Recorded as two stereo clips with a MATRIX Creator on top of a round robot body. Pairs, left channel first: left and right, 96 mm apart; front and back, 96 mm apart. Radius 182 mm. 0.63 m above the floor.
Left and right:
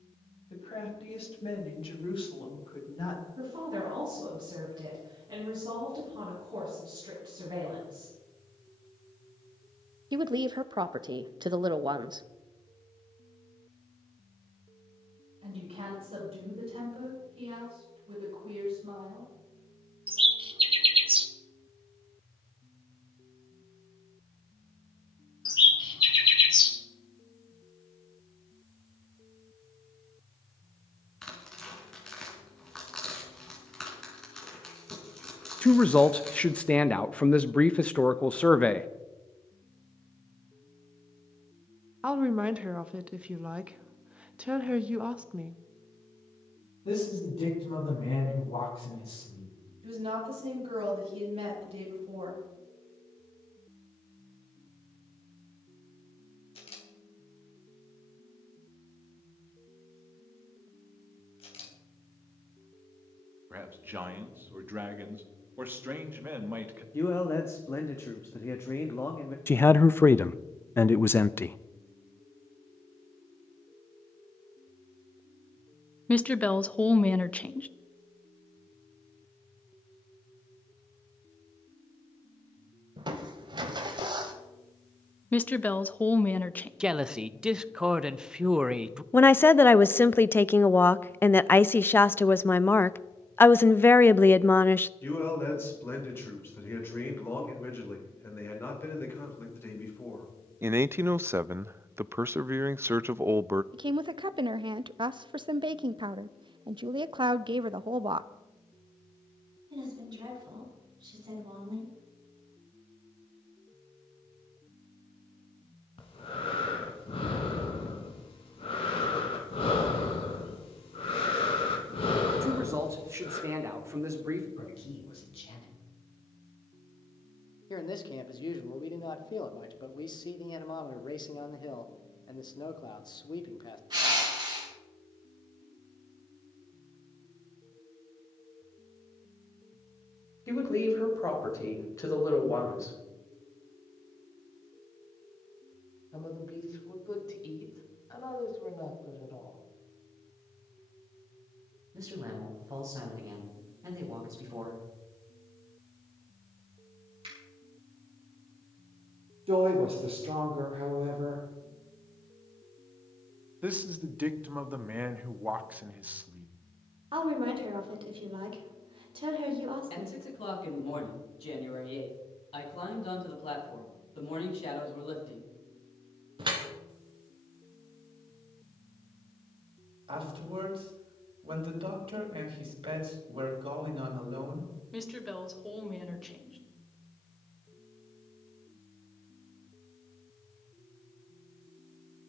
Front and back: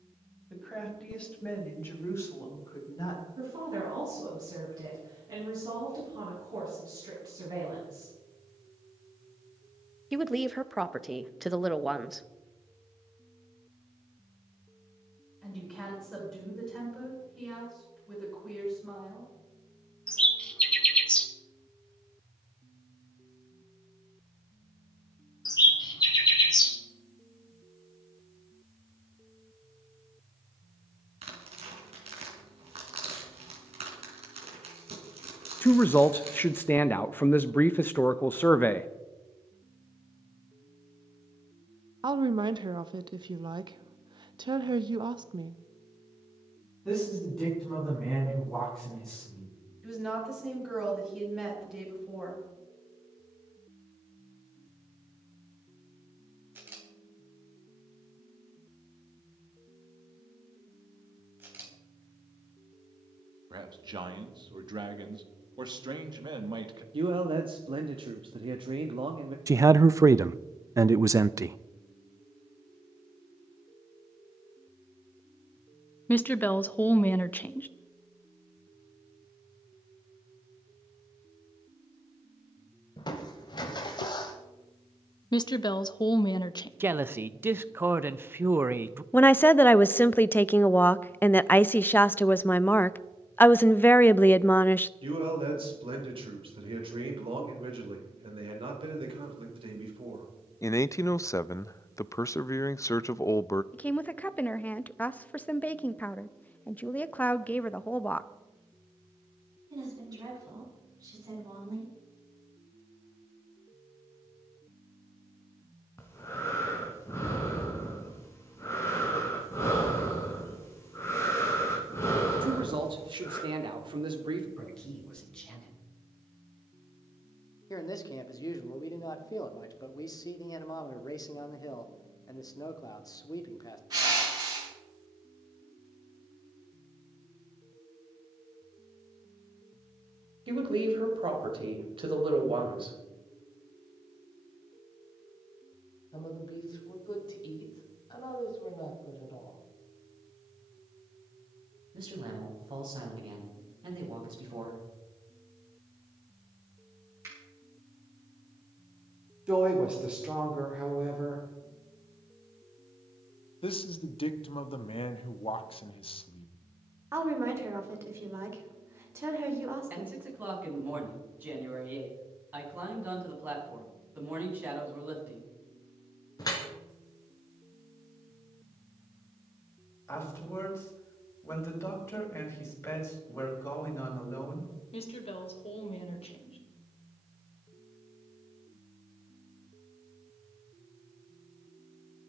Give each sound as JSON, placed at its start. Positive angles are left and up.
{"t": 0.5, "sound": "a woman speaking", "azimuth_deg": 90, "distance_m": 4.5}
{"t": 3.4, "sound": "a woman speaking", "azimuth_deg": -130, "distance_m": 8.5}
{"t": 10.1, "sound": "a woman speaking", "azimuth_deg": -90, "distance_m": 0.9}
{"t": 15.4, "sound": "a woman speaking", "azimuth_deg": -95, "distance_m": 9.0}
{"t": 20.1, "sound": "a bird", "azimuth_deg": -80, "distance_m": 1.5}
{"t": 25.4, "sound": "a bird", "azimuth_deg": 45, "distance_m": 1.6}
{"t": 31.2, "sound": "tearing paper", "azimuth_deg": 175, "distance_m": 4.0}
{"t": 35.6, "sound": "a man speaking", "azimuth_deg": 35, "distance_m": 0.8}
{"t": 42.0, "sound": "a woman speaking", "azimuth_deg": -165, "distance_m": 0.8}
{"t": 46.9, "sound": "a man speaking", "azimuth_deg": 85, "distance_m": 6.5}
{"t": 49.8, "sound": "a woman speaking", "azimuth_deg": -95, "distance_m": 6.5}
{"t": 56.5, "sound": "a camera shutter", "azimuth_deg": 110, "distance_m": 3.5}
{"t": 63.5, "sound": "a man speaking", "azimuth_deg": -155, "distance_m": 2.0}
{"t": 66.9, "sound": "a man speaking", "azimuth_deg": 155, "distance_m": 1.2}
{"t": 69.5, "sound": "a man speaking", "azimuth_deg": 145, "distance_m": 0.5}
{"t": 76.1, "sound": "a woman speaking", "azimuth_deg": 35, "distance_m": 0.9}
{"t": 83.0, "sound": "crushing", "azimuth_deg": -50, "distance_m": 0.8}
{"t": 85.3, "sound": "a woman speaking", "azimuth_deg": 20, "distance_m": 0.9}
{"t": 86.8, "sound": "a man speaking", "azimuth_deg": -160, "distance_m": 0.8}
{"t": 89.1, "sound": "a woman speaking", "azimuth_deg": 45, "distance_m": 0.7}
{"t": 95.0, "sound": "a man speaking", "azimuth_deg": 155, "distance_m": 4.0}
{"t": 100.6, "sound": "a man speaking", "azimuth_deg": -35, "distance_m": 0.6}
{"t": 103.7, "sound": "a woman speaking", "azimuth_deg": -70, "distance_m": 0.8}
{"t": 109.7, "sound": "a woman speaking", "azimuth_deg": -130, "distance_m": 7.5}
{"t": 116.0, "sound": "breathing", "azimuth_deg": 65, "distance_m": 2.0}
{"t": 122.4, "sound": "a man speaking", "azimuth_deg": -150, "distance_m": 2.5}
{"t": 124.6, "sound": "a man speaking", "azimuth_deg": 80, "distance_m": 7.5}
{"t": 127.7, "sound": "a man speaking", "azimuth_deg": 50, "distance_m": 1.8}
{"t": 133.9, "sound": "crushing", "azimuth_deg": -130, "distance_m": 9.0}
{"t": 140.5, "sound": "a woman speaking", "azimuth_deg": 150, "distance_m": 4.0}
{"t": 146.1, "sound": "a woman speaking", "azimuth_deg": 40, "distance_m": 5.0}
{"t": 151.9, "sound": "a man speaking", "azimuth_deg": -145, "distance_m": 5.5}
{"t": 157.2, "sound": "a finger snap", "azimuth_deg": -120, "distance_m": 6.0}
{"t": 159.5, "sound": "a woman speaking", "azimuth_deg": -100, "distance_m": 2.5}
{"t": 163.6, "sound": "a man speaking", "azimuth_deg": -15, "distance_m": 1.2}
{"t": 167.1, "sound": "a woman speaking", "azimuth_deg": -115, "distance_m": 3.0}
{"t": 169.9, "sound": "a man speaking", "azimuth_deg": 110, "distance_m": 5.5}
{"t": 176.4, "sound": "dripping", "azimuth_deg": -55, "distance_m": 2.0}
{"t": 180.1, "sound": "a man speaking", "azimuth_deg": -65, "distance_m": 4.5}
{"t": 184.9, "sound": "a woman speaking", "azimuth_deg": 0, "distance_m": 3.0}